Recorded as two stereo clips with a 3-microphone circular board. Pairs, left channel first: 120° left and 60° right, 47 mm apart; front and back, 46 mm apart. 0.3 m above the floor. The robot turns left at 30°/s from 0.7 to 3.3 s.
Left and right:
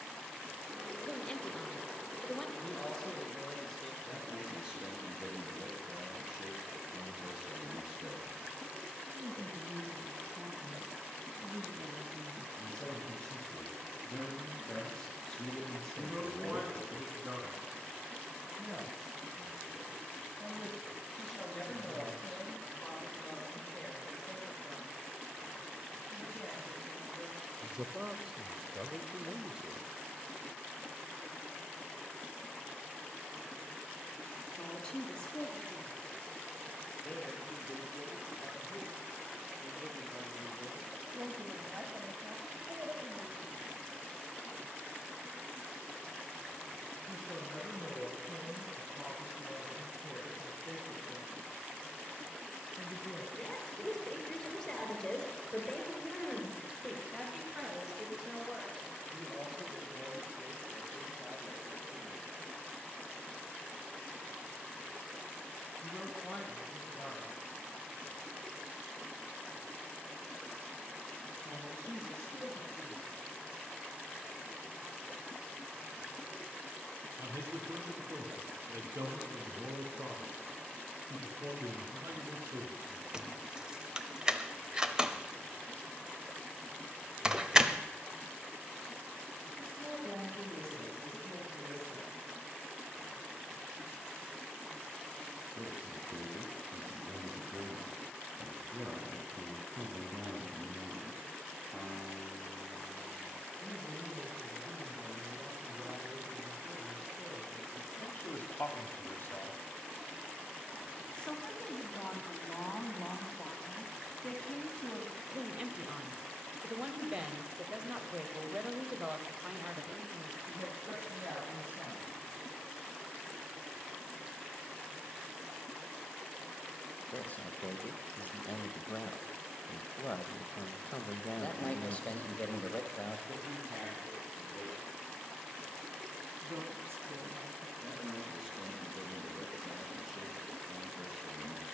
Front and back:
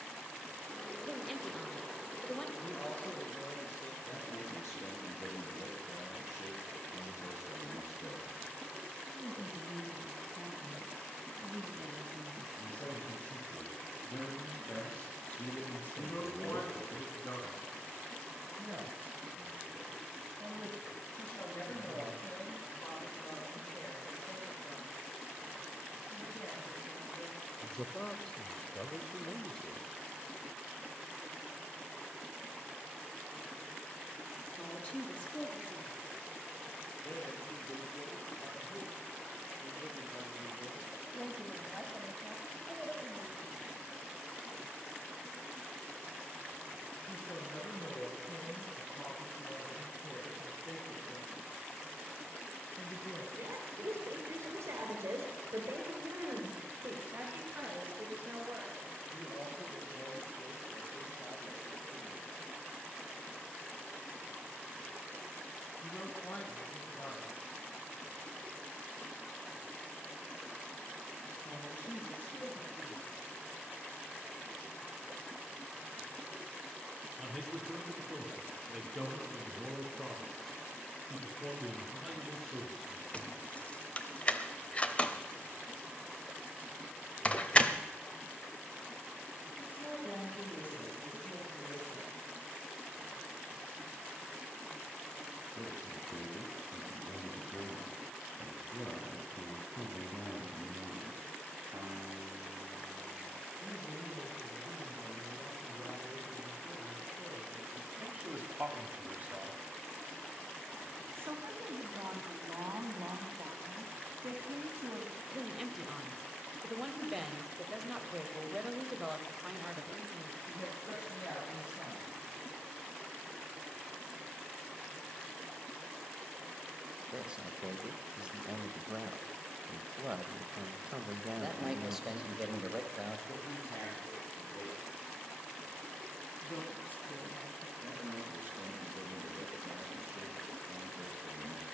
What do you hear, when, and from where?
1.0 s a woman speaking: 90° left, 1.3 m; by 2.5 s 45° left, 1.3 m
2.6 s a man speaking: 55° left, 3 m; by 3.9 s 35° left, 3 m
4.0 s a man speaking: 15° left, 5.5 m
9.1 s a woman speaking: 60° right, 1.8 m
12.6 s a man speaking: 50° left, 8 m
16.0 s a man speaking: straight ahead, 4 m
18.6 s a man speaking: 135° right, 2 m
21.1 s a woman speaking: 35° left, 5 m
27.6 s a man speaking: 30° right, 0.9 m
34.6 s a woman speaking: 55° left, 3 m
37.0 s a man speaking: 50° left, 7 m
41.1 s a woman speaking: 90° right, 1.6 m
47.0 s a woman speaking: 25° left, 3.5 m
53.4 s a woman speaking: 155° right, 3.5 m
57.1 s a woman speaking: 130° right, 5 m
59.1 s a man speaking: 20° left, 6 m
65.8 s a man speaking: 30° left, 2.5 m
71.5 s a woman speaking: 40° right, 3.5 m
77.2 s a man speaking: 85° right, 3.5 m
83.1 s keys jangling: 5° right, 1.0 m
89.6 s a woman speaking: 40° right, 7.5 m
95.6 s a man speaking: 5° right, 3 m
101.7 s a guitar: 150° right, 5.5 m
103.6 s a man speaking: 15° left, 7.5 m
108.0 s a man speaking: 140° left, 1.5 m
111.2 s a woman speaking: 175° right, 1.8 m
115.3 s a woman speaking: 95° right, 1.4 m
120.5 s a man speaking: 25° right, 8.5 m
127.1 s a man speaking: 125° left, 1.1 m
131.4 s a man speaking: 110° left, 1.6 m
133.3 s a man speaking: 5° right, 7.5 m
136.4 s a woman speaking: 40° right, 2 m
137.8 s a man speaking: 130° right, 4.5 m